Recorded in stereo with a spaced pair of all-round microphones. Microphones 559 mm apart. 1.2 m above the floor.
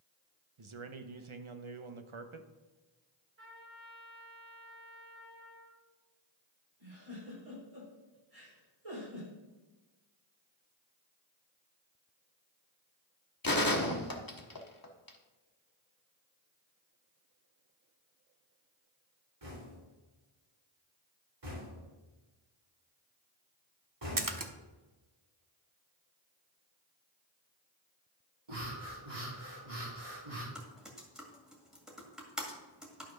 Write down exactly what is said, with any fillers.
Is there anything new on the carpet?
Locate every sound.
0.6 s a man speaking: 60° right (ahead or behind), 0.8 m
3.4 s a trumpet: 80° right, 4.5 m
6.8 s a giggle: 85° right, 4.5 m
13.4 s a gunshot: 40° left (ahead or behind), 1.0 m
19.4 s knocking: 75° right (ahead or behind), 3 m
24.2 s a splash: 35° right (ahead or behind), 0.9 m
28.5 s breathing: 75° right (ahead or behind), 3.5 m
30.6 s typing on a keyboard: centre (ahead or behind), 1.9 m